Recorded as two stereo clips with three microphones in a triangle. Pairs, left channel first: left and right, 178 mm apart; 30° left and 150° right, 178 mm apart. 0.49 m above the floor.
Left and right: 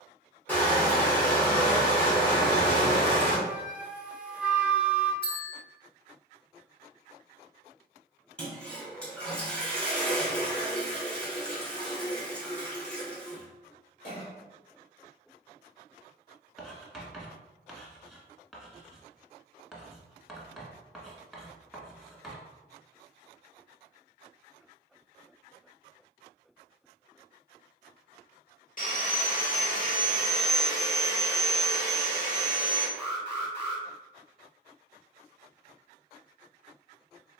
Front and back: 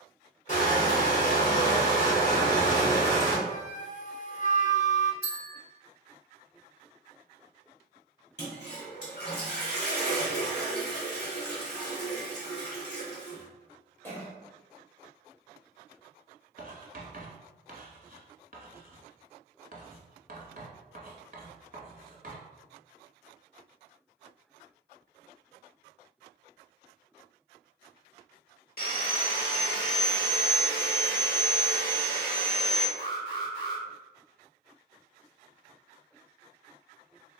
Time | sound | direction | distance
0.5 | crushing | 15° left | 1.4 m
3.5 | a flute | 10° right | 0.5 m
5.2 | a bell | 60° left | 1.3 m
8.4 | a toilet flushing | 5° left | 1.1 m
14.0 | a cough | 95° left | 1.2 m
16.6 | writing | straight behind | 0.9 m
28.8 | sawing | 55° left | 0.8 m
33.0 | an alarm | 10° right | 1.3 m